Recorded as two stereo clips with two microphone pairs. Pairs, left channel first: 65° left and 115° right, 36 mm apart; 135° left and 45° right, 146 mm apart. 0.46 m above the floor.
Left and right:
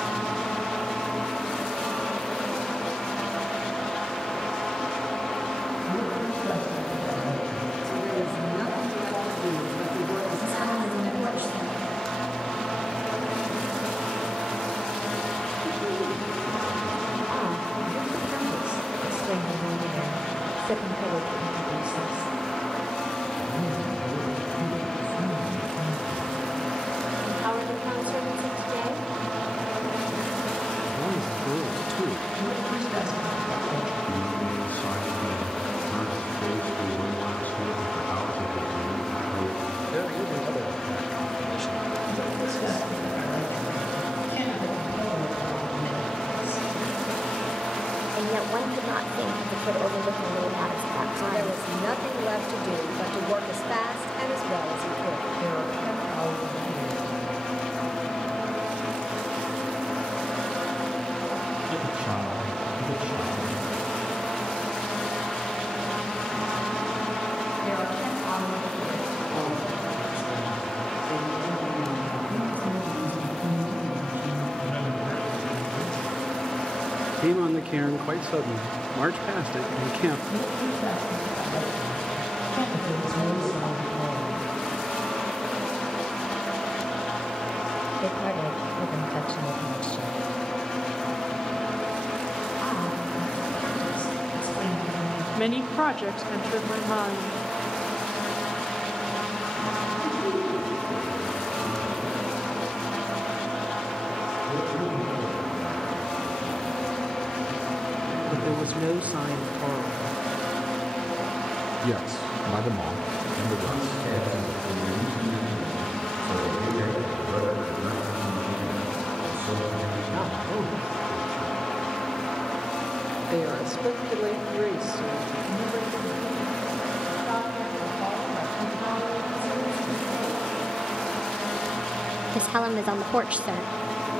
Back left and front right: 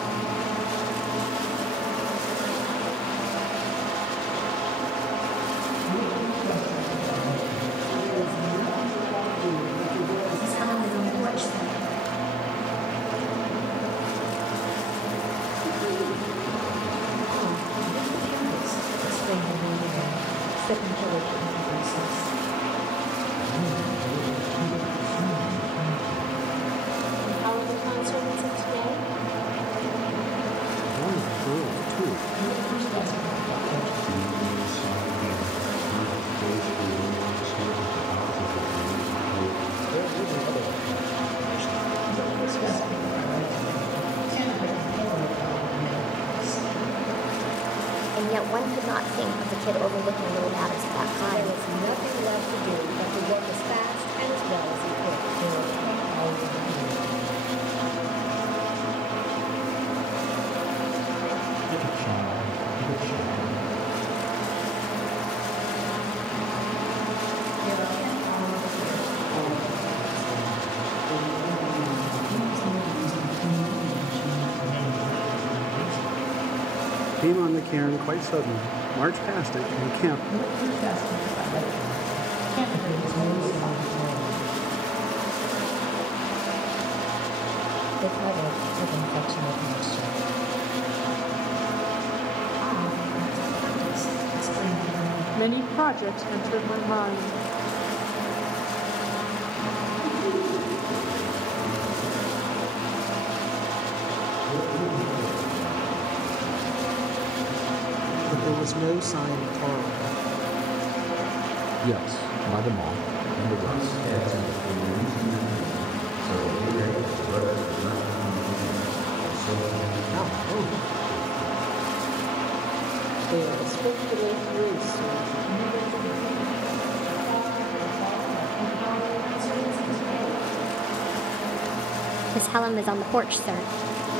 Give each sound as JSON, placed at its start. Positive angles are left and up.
{"t": 5.9, "sound": "a man speaking", "azimuth_deg": 110, "distance_m": 3.0}
{"t": 7.8, "sound": "a woman speaking", "azimuth_deg": -15, "distance_m": 6.0}
{"t": 10.4, "sound": "a woman speaking", "azimuth_deg": -135, "distance_m": 7.0}
{"t": 15.6, "sound": "a man speaking", "azimuth_deg": -95, "distance_m": 5.5}
{"t": 17.3, "sound": "a woman speaking", "azimuth_deg": -65, "distance_m": 1.7}
{"t": 23.4, "sound": "a man speaking", "azimuth_deg": 50, "distance_m": 4.5}
{"t": 27.2, "sound": "a woman speaking", "azimuth_deg": -90, "distance_m": 1.9}
{"t": 30.9, "sound": "a man speaking", "azimuth_deg": 160, "distance_m": 1.1}
{"t": 32.4, "sound": "a man speaking", "azimuth_deg": 180, "distance_m": 4.5}
{"t": 34.1, "sound": "a man speaking", "azimuth_deg": 105, "distance_m": 4.0}
{"t": 39.9, "sound": "a man speaking", "azimuth_deg": 145, "distance_m": 1.7}
{"t": 42.1, "sound": "a man speaking", "azimuth_deg": 65, "distance_m": 8.0}
{"t": 48.2, "sound": "a woman speaking", "azimuth_deg": -135, "distance_m": 1.9}
{"t": 51.2, "sound": "a woman speaking", "azimuth_deg": -30, "distance_m": 1.9}
{"t": 55.4, "sound": "a woman speaking", "azimuth_deg": -5, "distance_m": 2.5}
{"t": 61.7, "sound": "a man speaking", "azimuth_deg": -55, "distance_m": 4.0}
{"t": 67.6, "sound": "a woman speaking", "azimuth_deg": 125, "distance_m": 4.5}
{"t": 69.3, "sound": "a man speaking", "azimuth_deg": 80, "distance_m": 10.0}
{"t": 72.3, "sound": "a woman speaking", "azimuth_deg": -135, "distance_m": 4.5}
{"t": 74.6, "sound": "a man speaking", "azimuth_deg": 125, "distance_m": 3.5}
{"t": 77.2, "sound": "a man speaking", "azimuth_deg": -105, "distance_m": 0.9}
{"t": 80.3, "sound": "a man speaking", "azimuth_deg": 45, "distance_m": 2.5}
{"t": 82.7, "sound": "a woman speaking", "azimuth_deg": 140, "distance_m": 2.5}
{"t": 88.0, "sound": "a woman speaking", "azimuth_deg": 10, "distance_m": 1.5}
{"t": 92.6, "sound": "a woman speaking", "azimuth_deg": 20, "distance_m": 6.0}
{"t": 95.4, "sound": "a woman speaking", "azimuth_deg": 125, "distance_m": 0.9}
{"t": 100.0, "sound": "a man speaking", "azimuth_deg": 80, "distance_m": 6.5}
{"t": 104.5, "sound": "a man speaking", "azimuth_deg": -160, "distance_m": 8.0}
{"t": 108.3, "sound": "a woman speaking", "azimuth_deg": -100, "distance_m": 1.1}
{"t": 111.8, "sound": "a man speaking", "azimuth_deg": -50, "distance_m": 0.9}
{"t": 113.6, "sound": "a man speaking", "azimuth_deg": -110, "distance_m": 7.0}
{"t": 120.1, "sound": "a man speaking", "azimuth_deg": -115, "distance_m": 1.9}
{"t": 123.3, "sound": "a woman speaking", "azimuth_deg": -60, "distance_m": 1.7}
{"t": 125.5, "sound": "a woman speaking", "azimuth_deg": 130, "distance_m": 2.5}
{"t": 128.6, "sound": "a woman speaking", "azimuth_deg": -140, "distance_m": 8.0}
{"t": 132.3, "sound": "a woman speaking", "azimuth_deg": -120, "distance_m": 0.8}